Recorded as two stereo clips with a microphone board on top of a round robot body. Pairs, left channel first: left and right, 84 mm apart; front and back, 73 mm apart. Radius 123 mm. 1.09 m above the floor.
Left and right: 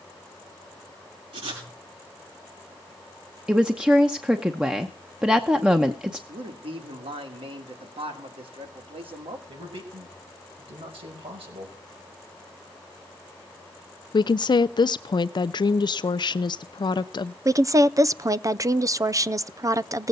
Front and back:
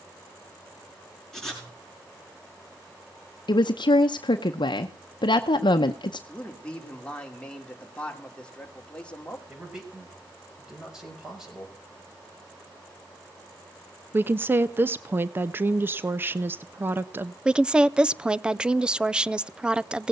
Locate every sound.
1.3 s writing: 85° right, 6 m
3.5 s a woman speaking: 10° right, 0.9 m
6.3 s a man speaking: 75° right, 3 m
9.5 s a man speaking: 100° right, 6.5 m
14.1 s a woman speaking: 120° left, 0.6 m
17.4 s a woman speaking: 110° right, 0.7 m